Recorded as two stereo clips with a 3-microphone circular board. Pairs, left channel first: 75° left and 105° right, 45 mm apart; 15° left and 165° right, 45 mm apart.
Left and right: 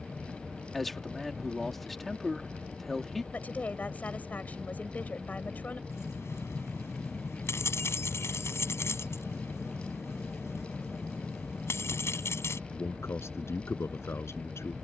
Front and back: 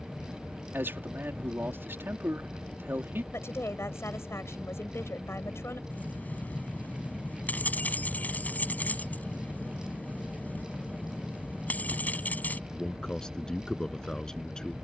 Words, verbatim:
As for the man who lost his temper, tell him. But today that satisfaction was embittered by Matrona. Won't cost the Duke above a thousand or two.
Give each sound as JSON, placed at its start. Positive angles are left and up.
{"t": 0.7, "sound": "a man speaking", "azimuth_deg": 165}
{"t": 3.3, "sound": "a woman speaking", "azimuth_deg": 25}
{"t": 5.9, "sound": "keys jangling", "azimuth_deg": 65}
{"t": 12.7, "sound": "a man speaking", "azimuth_deg": 90}